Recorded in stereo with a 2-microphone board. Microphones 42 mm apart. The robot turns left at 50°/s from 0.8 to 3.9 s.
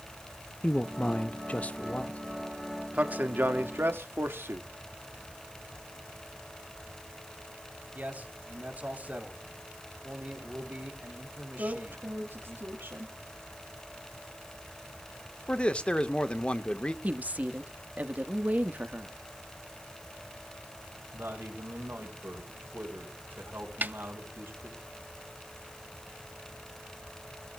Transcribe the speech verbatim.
He won't mind just for what. Tucks in Johnny's dress for soup. Yes, and that's all settled. Only it will be an inker machine. Towards extinction. For this, there is more than one good reason. He was seated, evidently waiting for her. Not even the Nightbird Twitter to help him out of his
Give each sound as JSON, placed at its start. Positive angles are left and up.
{"t": 0.6, "sound": "a man speaking", "azimuth_deg": 130, "distance_m": 0.7}
{"t": 2.9, "sound": "a man speaking", "azimuth_deg": -40, "distance_m": 1.7}
{"t": 8.0, "sound": "a man speaking", "side_deg": -45, "distance_m": 3.0}
{"t": 11.6, "sound": "a woman speaking", "side_deg": -65, "distance_m": 2.5}
{"t": 15.5, "sound": "a man speaking", "side_deg": 30, "distance_m": 1.0}
{"t": 17.0, "sound": "a woman speaking", "side_deg": -45, "distance_m": 1.2}
{"t": 21.1, "sound": "a man speaking", "side_deg": -65, "distance_m": 4.0}
{"t": 23.8, "sound": "a snare drum", "side_deg": -50, "distance_m": 0.5}